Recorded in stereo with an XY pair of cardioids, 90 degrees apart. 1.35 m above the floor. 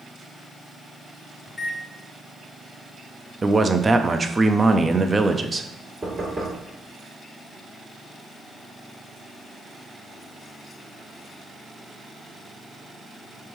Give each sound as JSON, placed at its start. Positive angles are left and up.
{"t": 1.5, "sound": "a microwave", "azimuth_deg": 35, "distance_m": 0.7}
{"t": 3.4, "sound": "a man speaking", "azimuth_deg": -30, "distance_m": 0.5}
{"t": 6.0, "sound": "knocking", "azimuth_deg": -35, "distance_m": 1.8}